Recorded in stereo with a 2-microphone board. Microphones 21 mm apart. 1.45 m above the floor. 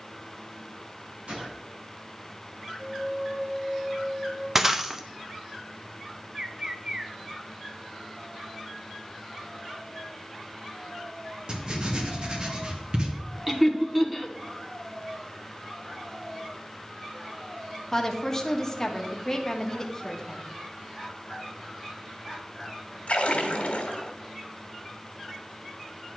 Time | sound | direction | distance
1.3 | a gunshot | 65° right (ahead or behind) | 5.5 m
2.8 | a flute | 55° right (ahead or behind) | 4 m
4.5 | breaking glass | 15° right (ahead or behind) | 0.7 m
6.4 | a bird | 35° right (ahead or behind) | 0.8 m
11.5 | writing | 40° right (ahead or behind) | 1.6 m
13.5 | laughter | 5° right (ahead or behind) | 1.2 m
17.9 | a woman speaking | 20° left (ahead or behind) | 1.5 m
23.1 | a splash | 70° left (ahead or behind) | 2 m